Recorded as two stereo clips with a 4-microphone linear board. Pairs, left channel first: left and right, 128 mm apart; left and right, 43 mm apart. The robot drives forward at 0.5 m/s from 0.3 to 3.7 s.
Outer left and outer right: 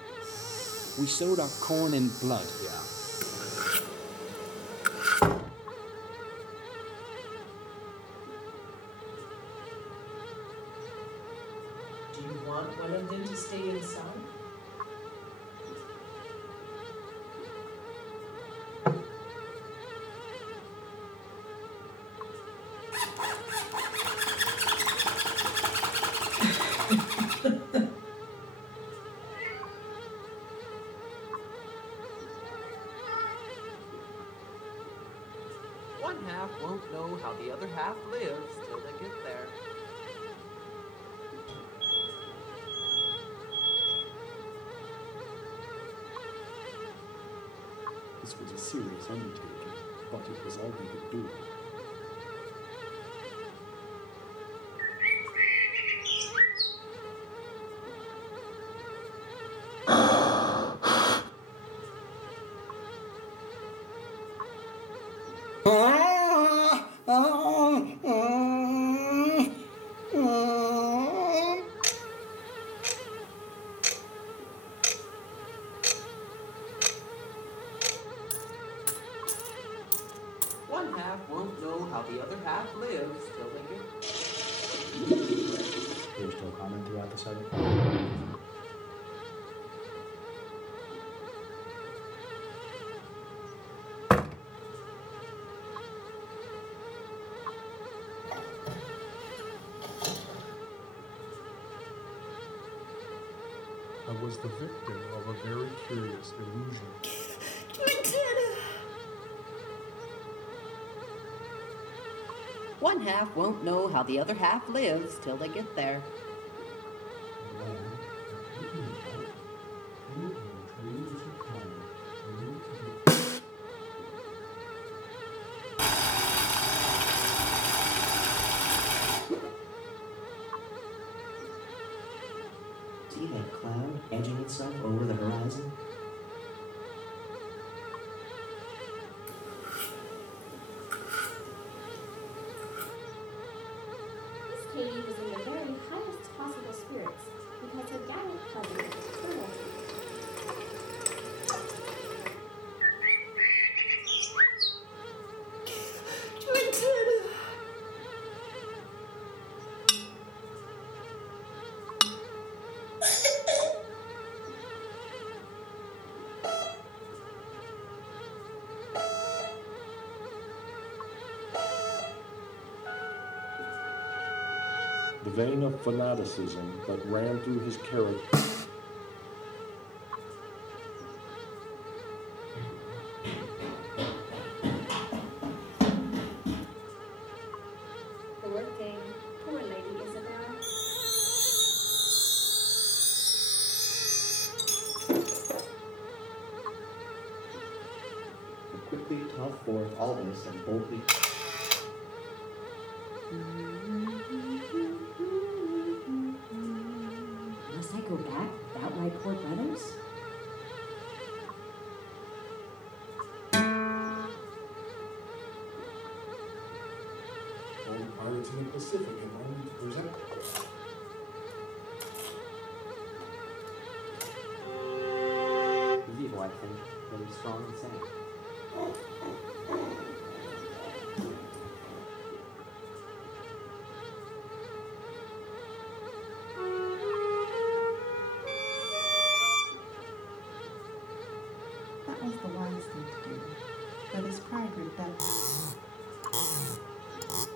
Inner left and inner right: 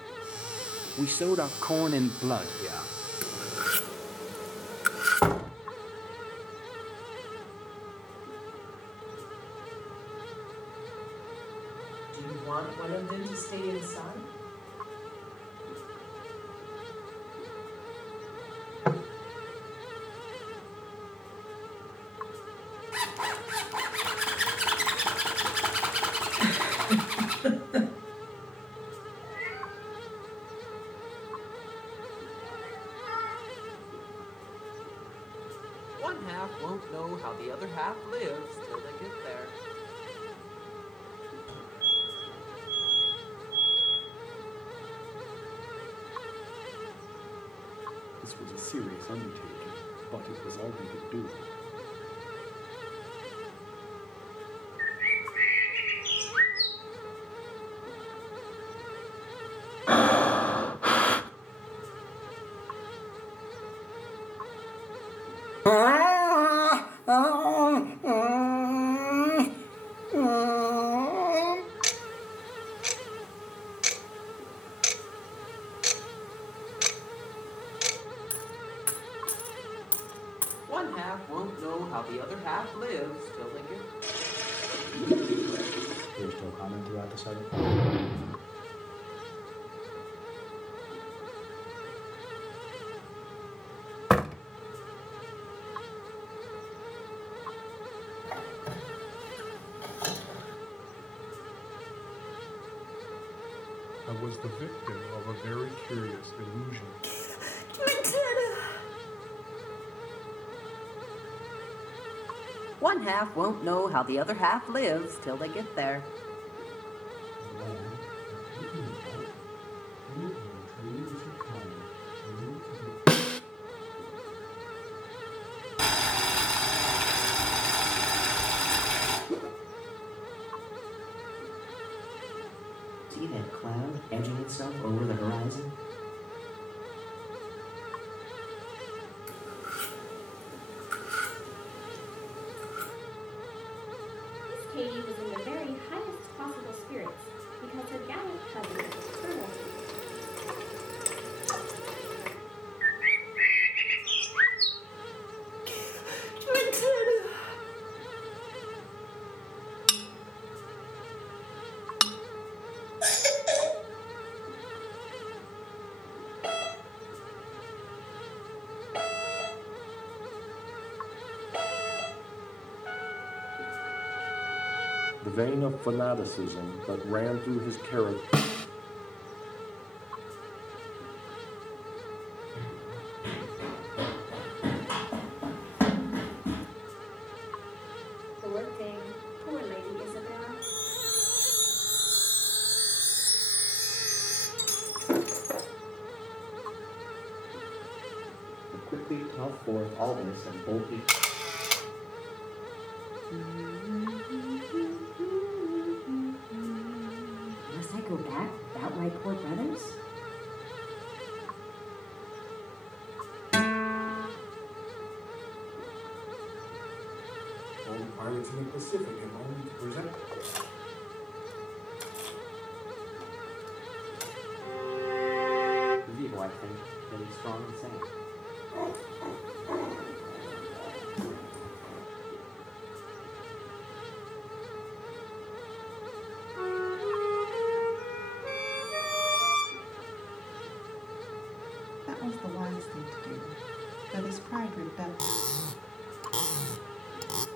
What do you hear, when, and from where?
1.0 s a man speaking: 40° right (ahead or behind), 0.7 m; by 2.9 s 35° right (ahead or behind), 0.7 m
3.2 s cutlery clinking: 5° right (ahead or behind), 0.6 m
5.2 s a door slam: 5° left (ahead or behind), 1.6 m
12.1 s a woman speaking: 55° left (ahead or behind), 6.5 m
18.9 s knocking: 15° right (ahead or behind), 0.8 m
22.9 s a zipper: 20° right (ahead or behind), 3 m
26.4 s a giggle: 30° left (ahead or behind), 5 m
29.2 s a cat meowing: 75° left (ahead or behind), 5.5 m
36.0 s a woman speaking: 5° right (ahead or behind), 1.3 m
41.5 s a fire alarm: 50° left (ahead or behind), 9 m
48.2 s a man speaking: 35° left (ahead or behind), 1.5 m
54.8 s a bird: 75° left (ahead or behind), 2.5 m
59.9 s breathing: 30° left (ahead or behind), 0.5 m
65.7 s crying: 60° left (ahead or behind), 0.6 m
71.8 s ticking: 15° right (ahead or behind), 0.8 m
78.3 s a dropped coin: 45° left (ahead or behind), 1.4 m
80.7 s a woman speaking: 25° left (ahead or behind), 3 m
84.0 s a toilet flushing: 50° left (ahead or behind), 1.4 m
86.2 s a man speaking: 20° left (ahead or behind), 4 m
87.5 s a whoosh: 5° right (ahead or behind), 0.5 m
94.1 s a door slam: 5° left (ahead or behind), 0.5 m
98.2 s a squeak: 45° left (ahead or behind), 3 m
104.1 s a man speaking: 35° left (ahead or behind), 1.0 m
107.0 s a sneeze: 75° left (ahead or behind), 0.8 m
112.8 s a woman speaking: 70° left (ahead or behind), 1.0 m
117.4 s a man speaking: 20° left (ahead or behind), 10 m
123.1 s a snare drum: 20° left (ahead or behind), 0.6 m
125.8 s boiling: 15° left (ahead or behind), 3 m
129.3 s a whoosh: 10° left (ahead or behind), 1.2 m
133.1 s a man speaking: 40° left (ahead or behind), 3 m
139.3 s cutlery clinking: 15° left (ahead or behind), 4.5 m
144.5 s a woman speaking: 25° right (ahead or behind), 4.5 m
148.6 s a running tap: 5° left (ahead or behind), 1.6 m
152.8 s a bird: 30° left (ahead or behind), 0.7 m
155.7 s a sneeze: 35° left (ahead or behind), 4.5 m
159.9 s a bell: 5° left (ahead or behind), 1.0 m
163.0 s a baby crying: 15° right (ahead or behind), 3 m
166.4 s a doorbell: 25° right (ahead or behind), 6.5 m
172.8 s a trumpet: 20° right (ahead or behind), 0.8 m
175.2 s a man speaking: 60° left (ahead or behind), 1.3 m
178.3 s a snare drum: 25° left (ahead or behind), 0.8 m
182.6 s running footsteps: 45° left (ahead or behind), 9 m; by 186.7 s 60° left (ahead or behind), 3.5 m
188.4 s a woman speaking: 10° left (ahead or behind), 4 m
190.6 s a chime: 65° left (ahead or behind), 1.8 m
194.6 s breaking glass: 55° left (ahead or behind), 3 m
198.7 s a man speaking: 45° left (ahead or behind), 3 m
201.1 s a camera shutter: 10° right (ahead or behind), 1.1 m
203.3 s singing: 25° left (ahead or behind), 1.4 m
207.7 s a woman speaking: 35° left (ahead or behind), 2 m
213.5 s a guitar: 25° left (ahead or behind), 3 m
217.8 s a man speaking: 70° left (ahead or behind), 5 m
220.1 s keys jangling: 15° right (ahead or behind), 3 m
224.6 s a violin: 55° left (ahead or behind), 2 m
226.1 s a man speaking: 30° left (ahead or behind), 1.1 m
228.7 s a cat meowing: 65° left (ahead or behind), 6 m
231.2 s a snare drum: 5° right (ahead or behind), 3 m
236.6 s a flute: 25° left (ahead or behind), 4 m
238.5 s a violin: 5° right (ahead or behind), 4.5 m
242.1 s a woman speaking: 15° right (ahead or behind), 3 m
245.2 s cutlery clinking: 20° left (ahead or behind), 0.5 m